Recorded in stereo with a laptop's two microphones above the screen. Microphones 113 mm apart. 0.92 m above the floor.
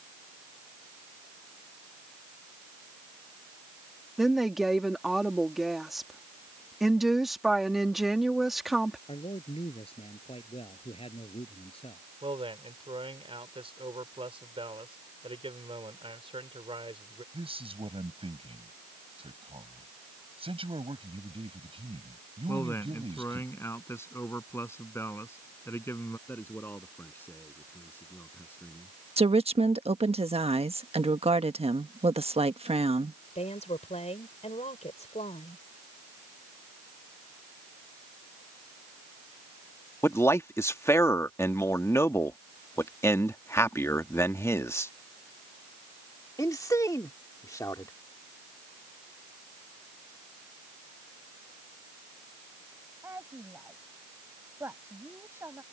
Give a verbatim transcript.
Then they gave an audible gasp, induced by an ingenuous comp... Our Lord knew this man quite well, who had no root in himself. Well then, in throwing out this overplus of ballast, at a given moment, I am certain to rise with... This is what I'm thinking, said Carl. Since you are working every day for the king, you well then, in throwing can... out this overplus of ballast, at a given moment... That is what all the French say, returned Signor Pastrini. Sir Richmond opened his eyes and regarded him with a slight frown. Bands were playing and rockets flying. What life is fairer and more noble? What end happier than his? Insane! He shouted. As you like, but you shall not...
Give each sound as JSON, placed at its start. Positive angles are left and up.
{"t": 4.2, "sound": "a woman speaking", "side_deg": 0}
{"t": 9.1, "sound": "a man speaking", "side_deg": 55}
{"t": 12.2, "sound": "a man speaking", "side_deg": -55}
{"t": 17.3, "sound": "a man speaking", "side_deg": -55}
{"t": 22.5, "sound": "a man speaking", "side_deg": 25}
{"t": 26.3, "sound": "a man speaking", "side_deg": 20}
{"t": 29.2, "sound": "a woman speaking", "side_deg": -65}
{"t": 33.4, "sound": "a woman speaking", "side_deg": 80}
{"t": 40.0, "sound": "a man speaking", "side_deg": 25}
{"t": 46.4, "sound": "a man speaking", "side_deg": 30}
{"t": 53.0, "sound": "a woman speaking", "side_deg": -20}